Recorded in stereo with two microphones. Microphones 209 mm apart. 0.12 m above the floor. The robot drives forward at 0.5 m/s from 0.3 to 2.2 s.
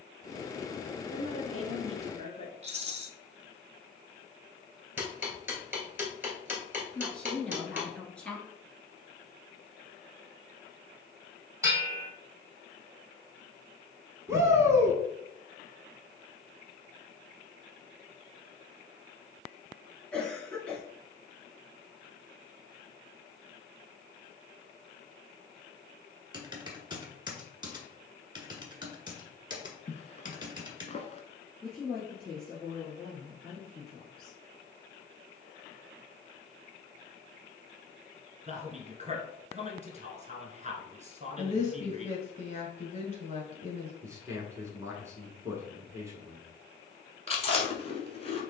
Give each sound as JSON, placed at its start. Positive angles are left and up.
{"t": 1.1, "sound": "a woman speaking", "side_deg": 30, "distance_m": 1.4}
{"t": 2.6, "sound": "a rattle", "side_deg": -30, "distance_m": 1.0}
{"t": 5.0, "sound": "ticking", "side_deg": -10, "distance_m": 2.0}
{"t": 7.0, "sound": "a woman speaking", "side_deg": 5, "distance_m": 1.5}
{"t": 11.6, "sound": "a bell", "side_deg": -15, "distance_m": 2.0}
{"t": 14.3, "sound": "a shout", "side_deg": -15, "distance_m": 1.0}
{"t": 20.1, "sound": "a cough", "side_deg": 5, "distance_m": 1.7}
{"t": 26.3, "sound": "typing on a keyboard", "side_deg": -20, "distance_m": 1.2}
{"t": 29.9, "sound": "a zipper", "side_deg": 35, "distance_m": 0.7}
{"t": 31.6, "sound": "a woman speaking", "side_deg": 5, "distance_m": 2.0}
{"t": 38.5, "sound": "a man speaking", "side_deg": -35, "distance_m": 1.3}
{"t": 41.4, "sound": "a woman speaking", "side_deg": 35, "distance_m": 1.6}
{"t": 44.0, "sound": "a man speaking", "side_deg": -15, "distance_m": 1.2}
{"t": 47.3, "sound": "chewing", "side_deg": 30, "distance_m": 1.5}